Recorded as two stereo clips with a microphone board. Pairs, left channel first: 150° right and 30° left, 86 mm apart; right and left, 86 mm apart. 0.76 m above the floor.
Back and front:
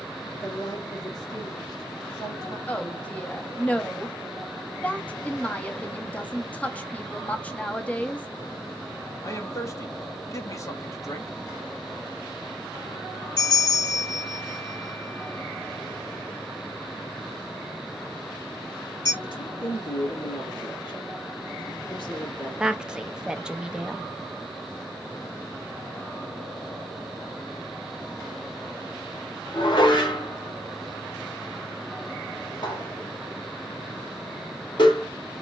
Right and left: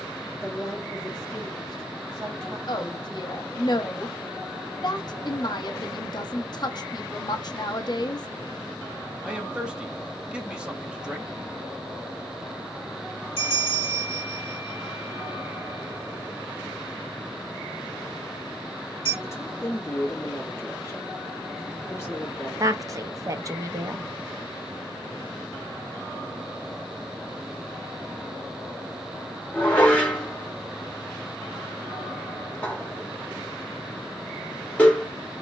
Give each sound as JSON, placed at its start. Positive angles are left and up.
{"t": 0.4, "sound": "a woman speaking", "azimuth_deg": -175, "distance_m": 1.3}
{"t": 2.7, "sound": "a woman speaking", "azimuth_deg": -80, "distance_m": 0.8}
{"t": 9.2, "sound": "a man speaking", "azimuth_deg": 165, "distance_m": 1.0}
{"t": 13.4, "sound": "a bell", "azimuth_deg": 150, "distance_m": 2.5}
{"t": 19.2, "sound": "a woman speaking", "azimuth_deg": -145, "distance_m": 1.8}
{"t": 22.6, "sound": "a woman speaking", "azimuth_deg": 105, "distance_m": 0.5}
{"t": 29.5, "sound": "dishes clattering", "azimuth_deg": -165, "distance_m": 1.7}